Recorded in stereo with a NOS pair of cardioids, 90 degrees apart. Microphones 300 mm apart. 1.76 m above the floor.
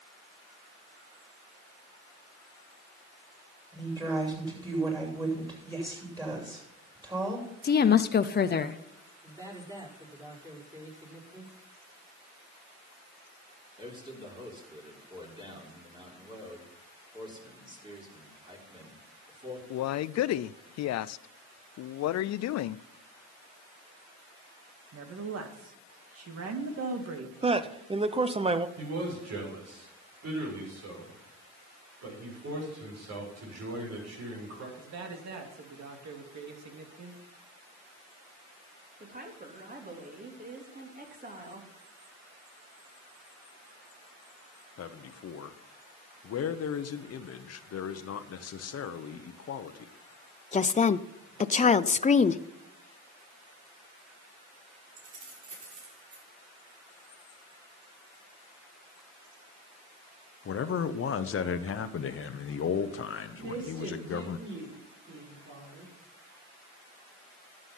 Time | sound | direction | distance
3.7 | a woman speaking | 10° right | 7.5 m
7.6 | a woman speaking | 35° left | 0.7 m
9.2 | a man speaking | 10° right | 5.5 m
13.8 | a man speaking | 15° right | 4 m
19.7 | a man speaking | 60° left | 0.5 m
24.9 | a woman speaking | 55° right | 2.5 m
27.4 | a man speaking | 20° right | 1.0 m
28.8 | a man speaking | 60° right | 6.5 m
34.8 | a man speaking | 60° right | 2.5 m
39.0 | a woman speaking | 30° right | 3.5 m
44.8 | a man speaking | 55° left | 1.1 m
50.5 | a woman speaking | 25° left | 0.6 m
55.0 | keys jangling | 65° right | 4 m
60.5 | a man speaking | 45° left | 1.1 m
63.4 | a woman speaking | 45° right | 5 m